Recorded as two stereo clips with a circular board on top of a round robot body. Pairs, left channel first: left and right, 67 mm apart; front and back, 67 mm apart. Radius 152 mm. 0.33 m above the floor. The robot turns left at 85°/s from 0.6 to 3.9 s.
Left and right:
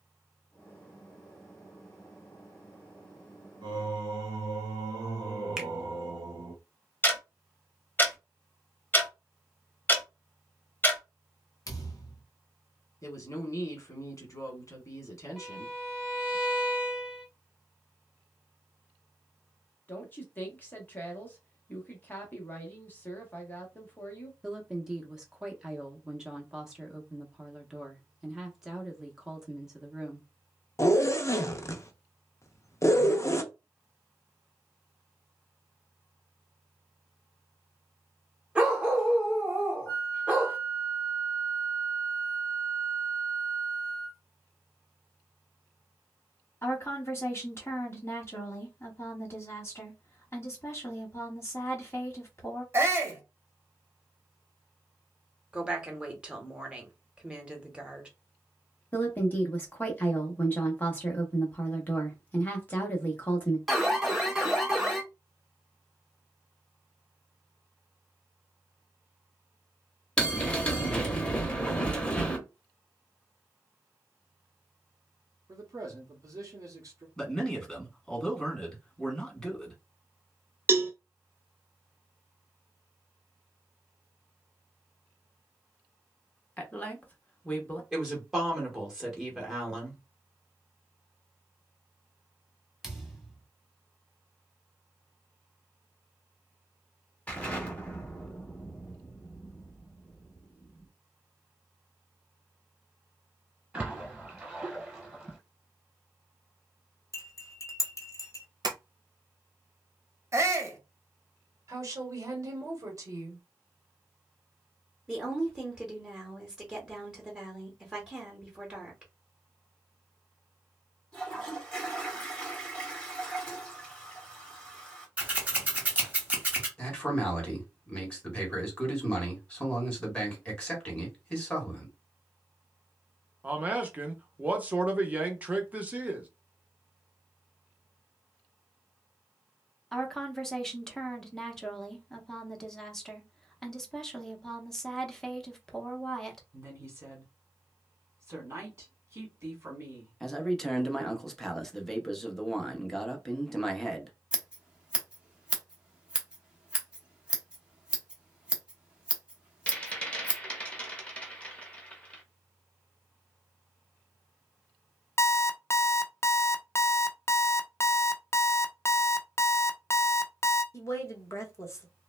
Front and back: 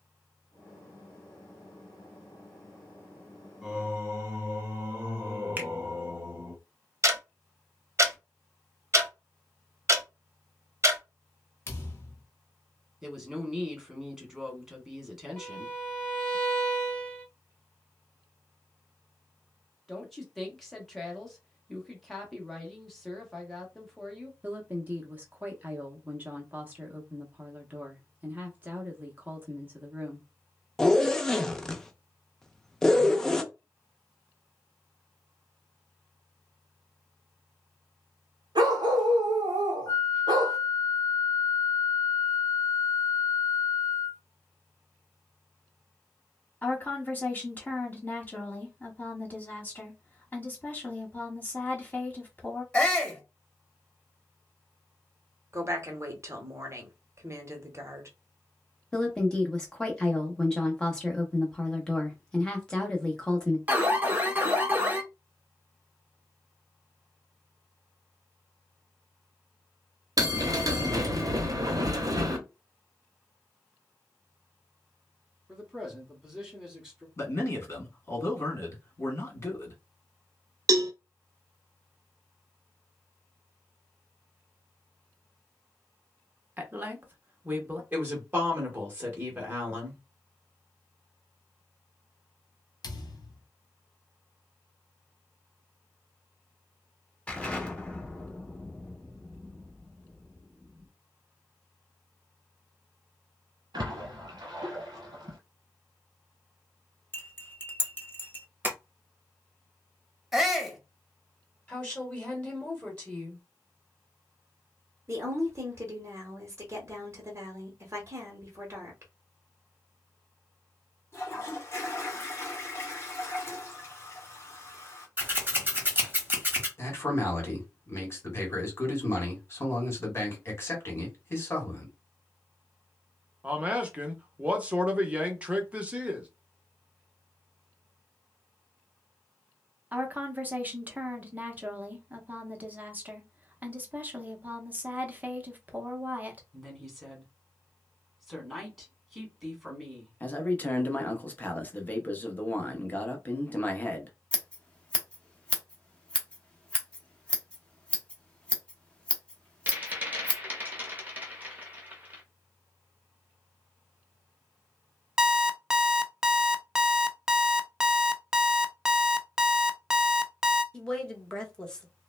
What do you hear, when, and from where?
3.6 s singing: 95° right, 0.6 m; by 6.6 s 120° right, 0.6 m
5.6 s a finger snap: 165° right, 0.9 m
7.0 s ticking: 145° left, 0.9 m
11.7 s a thud: 55° left, 0.9 m
13.0 s a woman speaking: 95° left, 1.6 m
15.4 s a violin: 20° left, 1.2 m
19.9 s a woman speaking: 90° left, 1.0 m
24.4 s a woman speaking: 165° right, 0.8 m
30.8 s a zipper: 80° left, 0.6 m
38.5 s a dog barking: 165° right, 0.7 m
39.9 s a flute: 30° left, 1.5 m
46.6 s a woman speaking: 55° left, 1.4 m
52.7 s a shout: 70° right, 1.4 m
55.5 s a woman speaking: 160° right, 1.1 m
58.9 s a woman speaking: 70° left, 0.9 m
63.7 s an alarm: 170° right, 1.1 m
70.2 s a bell: 165° left, 0.8 m
75.5 s a man speaking: 95° right, 1.2 m
77.2 s a man speaking: 15° left, 1.9 m
80.7 s a cowbell: 145° right, 0.5 m
86.6 s a woman speaking: 140° left, 0.9 m
87.9 s a woman speaking: 165° right, 1.2 m
92.8 s a thud: 5° right, 1.0 m
97.3 s an explosion: 50° left, 1.3 m
103.7 s a splash: 165° right, 1.0 m
107.1 s cutlery clinking: 55° left, 1.0 m
108.6 s tapping: 115° right, 0.7 m
110.3 s a shout: 95° right, 1.1 m
111.7 s a woman speaking: 65° right, 1.2 m
115.1 s a woman speaking: 165° right, 1.1 m
121.1 s a toilet flushing: 20° left, 1.7 m
125.2 s scissors: 145° right, 1.2 m
126.8 s a man speaking: 25° left, 1.6 m
133.4 s a man speaking: 135° right, 0.9 m
139.9 s a woman speaking: 165° left, 0.8 m
146.5 s a woman speaking: 85° right, 1.6 m
150.2 s a man speaking: 10° left, 0.9 m
154.3 s scissors: 40° right, 1.1 m
159.7 s a rattle: 145° left, 1.1 m
165.2 s an alarm clock: 105° left, 0.5 m
170.7 s a woman speaking: 75° left, 1.0 m